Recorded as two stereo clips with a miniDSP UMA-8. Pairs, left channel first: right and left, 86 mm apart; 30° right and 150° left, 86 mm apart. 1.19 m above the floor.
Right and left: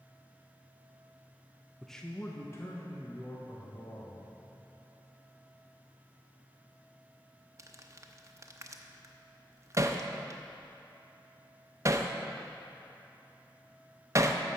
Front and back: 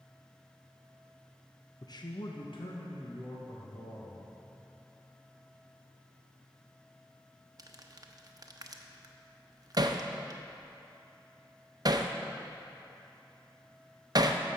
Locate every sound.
1.8 s a man speaking: 5° left, 0.8 m; by 4.2 s 50° right, 3 m
7.6 s crumpling: 130° left, 0.7 m
9.8 s hammering: 135° left, 0.6 m